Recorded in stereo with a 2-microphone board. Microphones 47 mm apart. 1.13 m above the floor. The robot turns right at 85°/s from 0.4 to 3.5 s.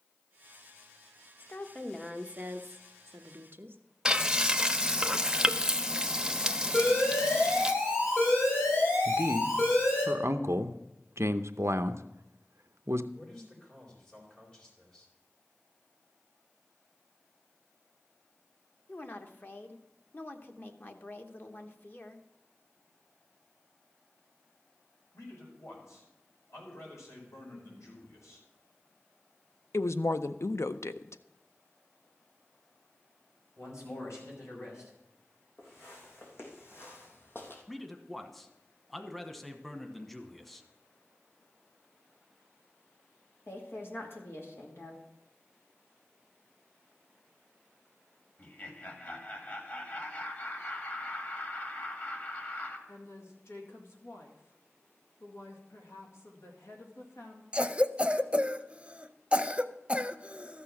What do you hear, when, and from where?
1.4 s a woman speaking: 135° left, 0.8 m; by 3.8 s 45° right, 0.8 m
4.0 s frying: 15° right (ahead or behind), 0.6 m
6.7 s an alarm: 70° left (ahead or behind), 6 m
9.1 s a man speaking: 70° right (ahead or behind), 0.6 m
13.2 s a man speaking: 20° left (ahead or behind), 3.5 m
18.9 s a woman speaking: 45° left (ahead or behind), 1.0 m
25.1 s a man speaking: 85° left, 5 m
29.7 s a woman speaking: 70° left (ahead or behind), 0.5 m
33.6 s a man speaking: 80° left, 5.5 m
35.6 s footsteps: 60° left (ahead or behind), 5 m; by 37.6 s 55° left (ahead or behind), 2.5 m
37.7 s a man speaking: 5° left (ahead or behind), 1.1 m
43.5 s a woman speaking: 60° left (ahead or behind), 2.5 m
48.4 s laughter: 40° left (ahead or behind), 2 m
52.9 s a woman speaking: 65° left (ahead or behind), 2 m
57.5 s a cough: 25° right (ahead or behind), 0.6 m